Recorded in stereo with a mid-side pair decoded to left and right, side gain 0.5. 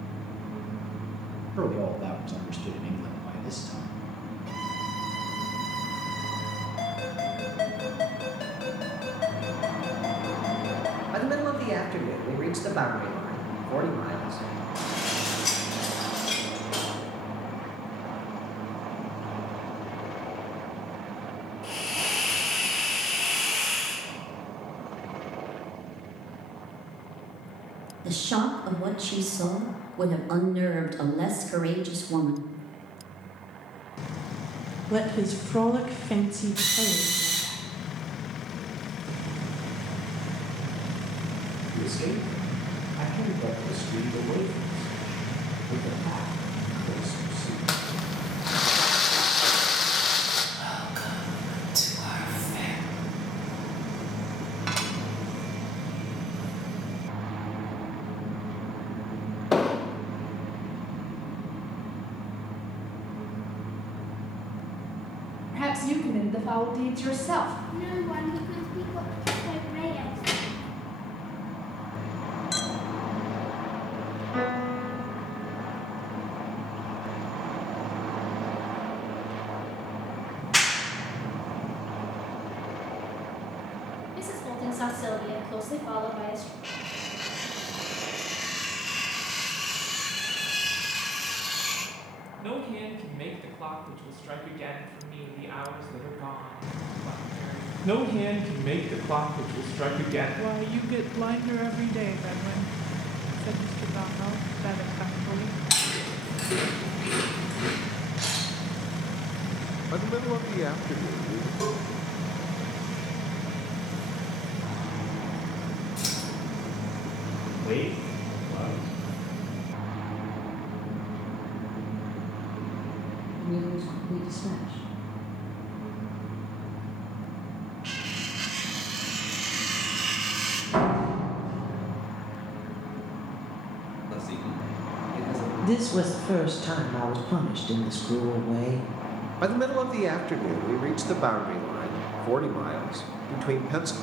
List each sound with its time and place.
1.6 s a man speaking: 50° right, 1.8 m; by 4.0 s 10° left, 3.5 m
4.5 s a violin: 40° right, 1.1 m
6.8 s a ringtone: 70° left, 2 m
11.1 s a man speaking: 60° right, 1.8 m
14.8 s dishes clattering: 40° left, 3.5 m
21.6 s a hiss: 40° left, 3.5 m
28.0 s a woman speaking: 65° right, 1.8 m
34.9 s a woman speaking: 10° right, 1.1 m
36.5 s a drill: 40° right, 2.5 m
41.7 s a man speaking: 65° right, 3.5 m
47.7 s crumpling: 45° left, 0.9 m
50.6 s whispering: 45° right, 4 m
54.7 s dishes clattering: 35° right, 1.3 m
59.5 s an explosion: 25° left, 0.5 m
65.5 s a woman speaking: 10° right, 2.5 m
67.7 s a child speaking: 25° left, 1.7 m
72.5 s a clink: 15° left, 0.6 m
74.3 s a piano: 5° left, 4 m
80.4 s a clap: 10° left, 0.9 m
84.2 s a woman speaking: 25° left, 3 m
86.6 s cutlery clinking: 15° left, 0.8 m
92.4 s a woman speaking: 45° right, 1.6 m
97.8 s a woman speaking: 35° right, 1.4 m
100.4 s a woman speaking: 70° right, 0.7 m
105.7 s chewing: 40° left, 3.5 m
108.2 s a camera shutter: 30° right, 3.5 m
109.9 s a man speaking: 50° left, 0.6 m
111.6 s a bell: 5° left, 3.5 m
116.0 s scissors: 30° left, 3 m
117.6 s a man speaking: 70° left, 1.1 m
123.4 s a woman speaking: 25° left, 1.3 m
127.8 s cutlery clinking: 40° right, 1.1 m
130.7 s a door slam: 35° right, 4 m
134.1 s a man speaking: 55° left, 1.7 m
135.6 s a woman speaking: straight ahead, 1.1 m
139.4 s a man speaking: 35° right, 1.1 m